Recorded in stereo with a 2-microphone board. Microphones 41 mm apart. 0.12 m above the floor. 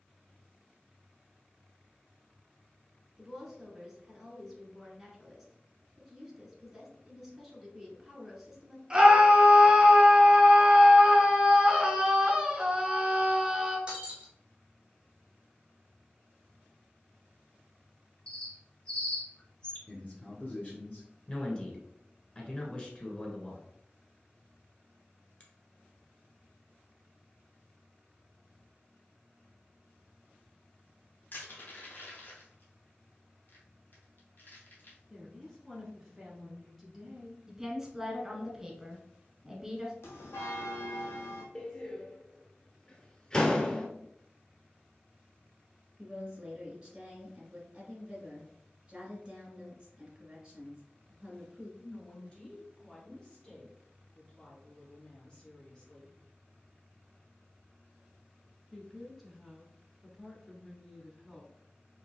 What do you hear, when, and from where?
3.2 s a woman speaking: 5° right (ahead or behind), 1.2 m
8.9 s a scream: 20° right (ahead or behind), 1.1 m
13.9 s breaking glass: 25° right (ahead or behind), 1.6 m
18.3 s a bird: 20° left (ahead or behind), 1.0 m
19.9 s a man speaking: 35° left (ahead or behind), 1.3 m
21.3 s a man speaking: 25° left (ahead or behind), 1.5 m
25.4 s a finger snap: 30° left (ahead or behind), 1.1 m
31.3 s crushing: 50° left (ahead or behind), 1.5 m
35.1 s a woman speaking: 5° right (ahead or behind), 1.3 m
37.5 s a woman speaking: 10° right (ahead or behind), 1.2 m
40.0 s a bell: 80° left, 1.5 m
41.5 s a door slam: 25° left (ahead or behind), 1.7 m
46.0 s a woman speaking: 20° right (ahead or behind), 1.9 m
51.8 s a woman speaking: 20° left (ahead or behind), 1.8 m
58.7 s a woman speaking: centre (ahead or behind), 1.1 m